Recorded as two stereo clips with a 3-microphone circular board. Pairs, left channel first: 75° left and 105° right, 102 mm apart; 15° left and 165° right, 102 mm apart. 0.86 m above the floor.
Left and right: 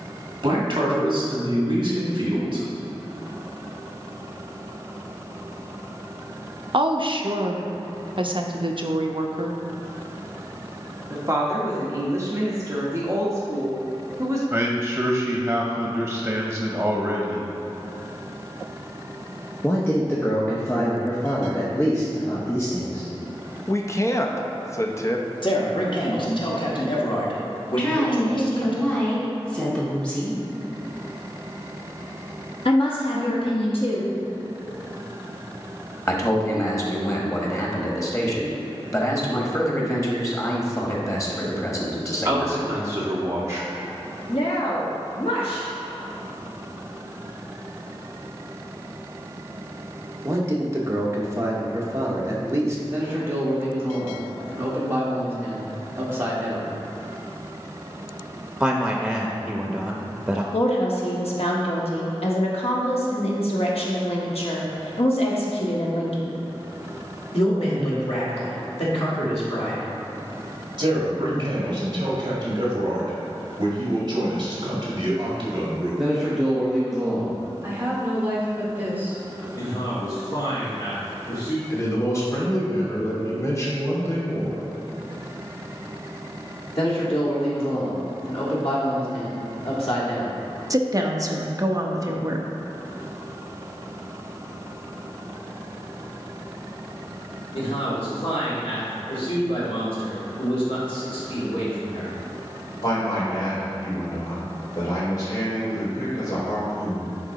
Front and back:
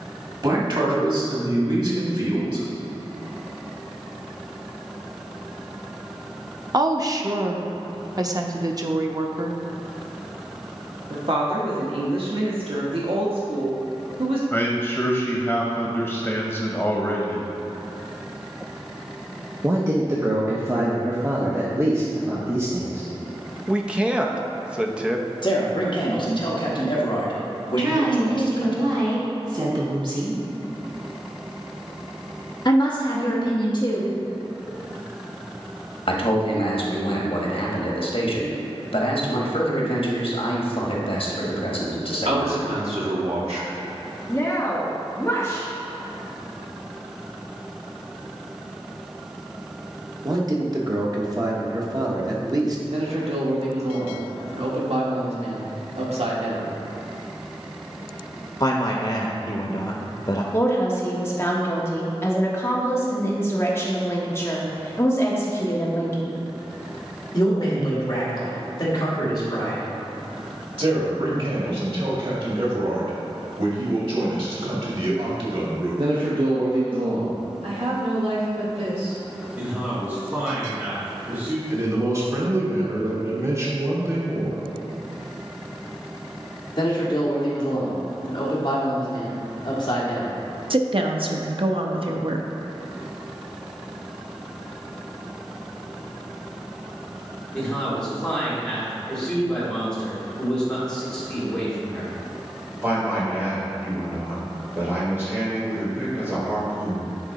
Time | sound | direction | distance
0.4 | a man speaking | 135° right | 2.5 m
6.7 | a woman speaking | 120° right | 0.7 m
11.1 | a woman speaking | 160° right | 1.3 m
14.5 | a man speaking | 45° right | 0.8 m
19.6 | a man speaking | 135° left | 1.0 m
23.7 | a man speaking | 120° left | 0.7 m
25.4 | a man speaking | 45° left | 1.3 m
27.8 | a woman speaking | 155° left | 2 m
32.6 | a woman speaking | 55° left | 1.0 m
36.1 | a man speaking | 20° left | 1.4 m
42.2 | a man speaking | 165° right | 1.7 m
44.3 | a woman speaking | 75° left | 1.8 m
50.2 | a man speaking | 150° right | 1.2 m
52.9 | a man speaking | 170° right | 1.6 m
58.6 | a man speaking | 25° right | 0.6 m
60.5 | a woman speaking | 80° left | 1.4 m
67.3 | a man speaking | 65° left | 2.5 m
70.8 | a man speaking | 140° right | 2 m
76.0 | a man speaking | 170° left | 1.0 m
77.6 | a woman speaking | 175° right | 2 m
79.5 | a man speaking | 120° left | 2.5 m
81.7 | a man speaking | 135° left | 1.8 m
86.8 | a man speaking | 55° left | 2.5 m
90.7 | a woman speaking | 155° right | 0.7 m
97.5 | a man speaking | 95° left | 2.5 m
102.8 | a man speaking | 125° left | 2.5 m